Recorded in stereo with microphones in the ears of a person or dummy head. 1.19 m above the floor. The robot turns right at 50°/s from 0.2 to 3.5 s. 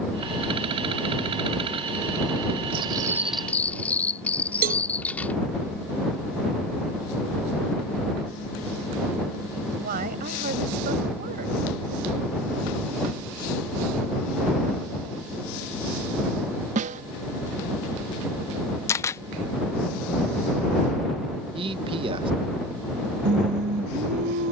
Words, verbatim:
Why? I heard this supposed to work. E P S.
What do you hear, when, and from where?
2.7 s cutlery clinking: 30° right; by 5.4 s 10° left
4.6 s a cowbell: 40° right (ahead or behind)
9.8 s a woman speaking: 50° right (ahead or behind)
16.8 s a snare drum: 35° right (ahead or behind)
18.9 s a camera shutter: 15° left (ahead or behind)
21.6 s a man speaking: 25° right (ahead or behind)
23.2 s singing: 80° right